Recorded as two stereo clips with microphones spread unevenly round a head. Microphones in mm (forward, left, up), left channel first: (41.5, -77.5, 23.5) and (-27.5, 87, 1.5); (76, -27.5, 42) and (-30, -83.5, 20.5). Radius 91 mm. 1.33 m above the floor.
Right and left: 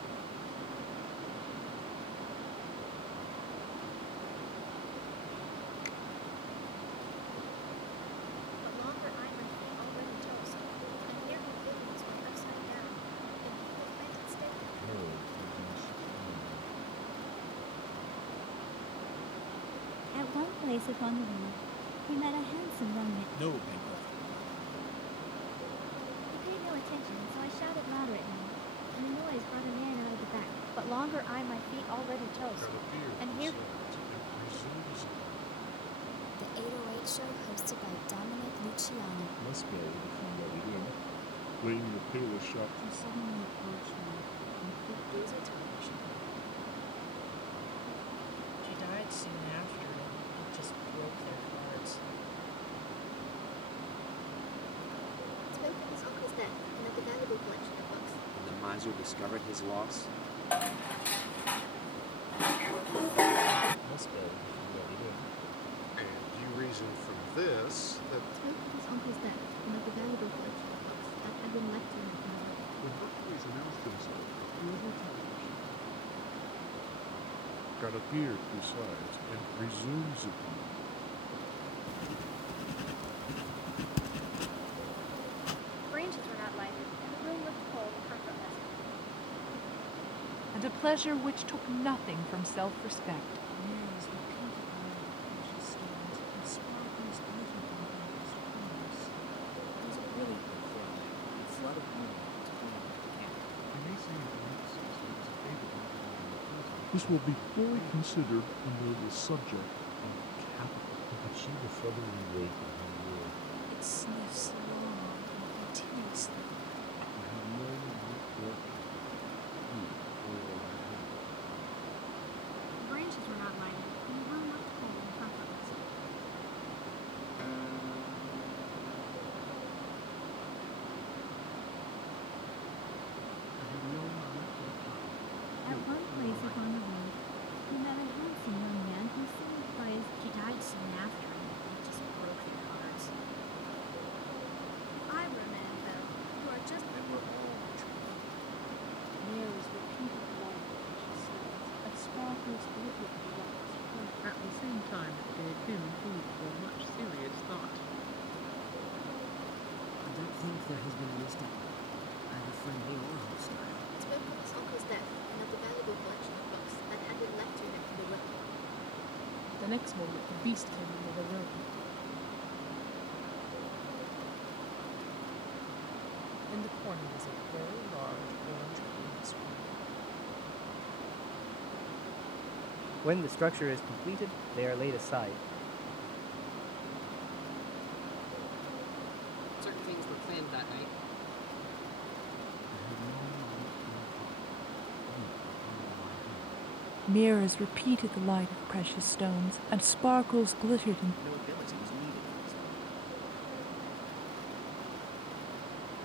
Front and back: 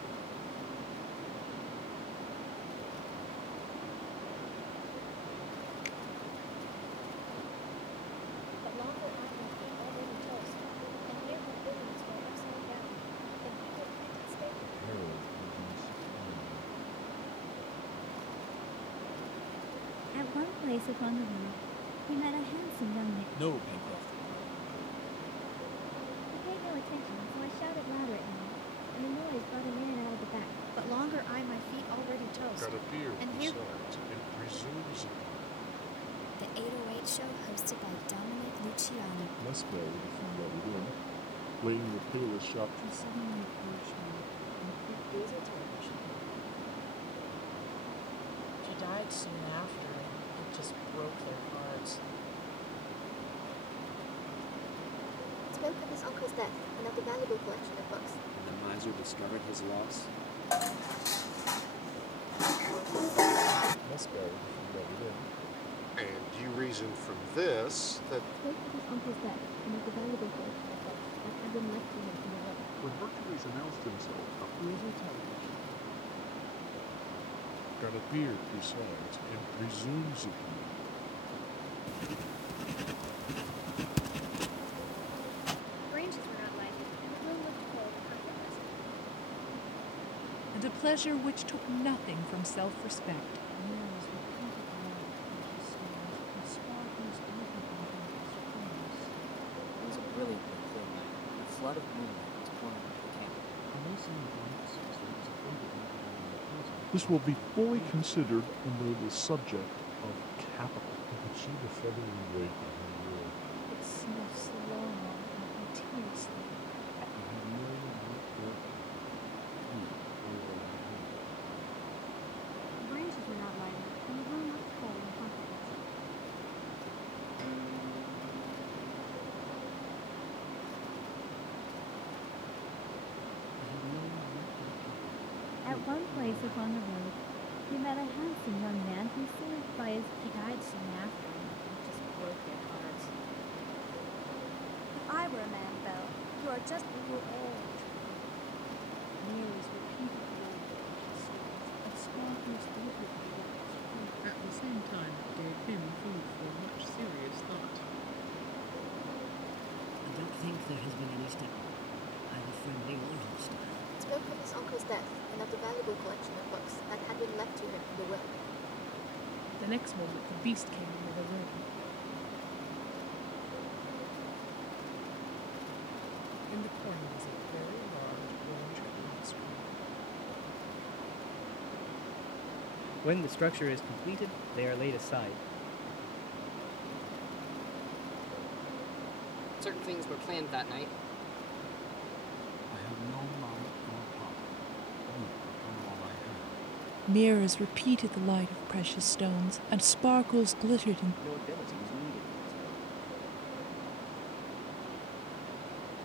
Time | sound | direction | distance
5.8 | a finger snap | 5° left | ?
8.6 | a woman speaking | 150° left | ?
14.6 | a man speaking | 60° left | ?
20.1 | a woman speaking | 170° left | ?
23.4 | a man speaking | 10° right | ?
26.3 | a woman speaking | 75° left | ?
30.8 | a woman speaking | 160° right | ?
32.6 | a man speaking | 65° right | ?
36.4 | a woman speaking | 5° left | ?
39.4 | a man speaking | 110° right | ?
42.8 | a woman speaking | straight behind | ?
45.1 | a woman speaking | 80° left | ?
48.6 | a woman speaking | 20° right | ?
55.5 | a woman speaking | 35° right | ?
58.3 | a man speaking | 25° left | ?
60.5 | dishes clattering | straight ahead | ?
63.9 | a man speaking | 30° right | ?
66.0 | a man speaking | 60° right | ?
68.3 | a woman speaking | 90° left | ?
72.8 | a man speaking | 35° right | ?
74.6 | a woman speaking | 20° right | ?
77.8 | a man speaking | 35° left | ?
81.9 | writing | 60° right | ?
85.8 | a woman speaking | 30° left | ?
90.5 | a woman speaking | 35° left | ?
93.6 | a woman speaking | 145° left | ?
99.8 | a man speaking | 30° right | ?
103.7 | a man speaking | 110° right | ?
106.9 | a man speaking | 70° right | ?
111.1 | a man speaking | 170° left | ?
113.7 | a woman speaking | 110° left | ?
117.2 | a man speaking | 160° right | ?
122.8 | a woman speaking | 100° left | ?
127.4 | a guitar | 150° right | ?
133.6 | a man speaking | 165° right | ?
135.7 | a woman speaking | 50° right | ?
140.2 | a woman speaking | 120° left | ?
144.9 | a woman speaking | 90° right | ?
146.9 | a man speaking | 90° left | ?
149.2 | a woman speaking | 25° left | ?
154.2 | a woman speaking | 150° right | ?
160.1 | a man speaking | 140° right | ?
164.0 | a woman speaking | 35° right | ?
169.5 | a woman speaking | 175° right | ?
176.5 | a woman speaking | 40° left | ?
183.0 | a man speaking | 40° left | ?
189.6 | a man speaking | 65° right | ?
192.7 | a man speaking | 60° right | ?
197.1 | a woman speaking | 170° right | ?
201.2 | a man speaking | 115° left | ?